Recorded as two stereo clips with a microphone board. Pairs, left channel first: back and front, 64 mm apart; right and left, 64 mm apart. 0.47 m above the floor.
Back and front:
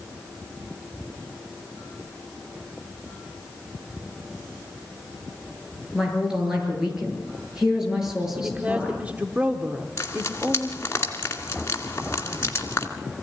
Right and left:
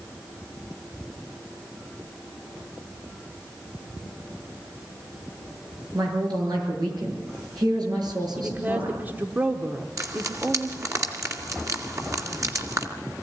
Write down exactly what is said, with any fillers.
My hold on life will weaken. Here is my source of supply. He declares that Mister Broborough is almost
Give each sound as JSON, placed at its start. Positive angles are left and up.
{"t": 5.9, "sound": "a woman speaking", "azimuth_deg": 85, "distance_m": 8.0}
{"t": 8.4, "sound": "a woman speaking", "azimuth_deg": 55, "distance_m": 1.3}
{"t": 10.0, "sound": "frying", "azimuth_deg": 130, "distance_m": 2.0}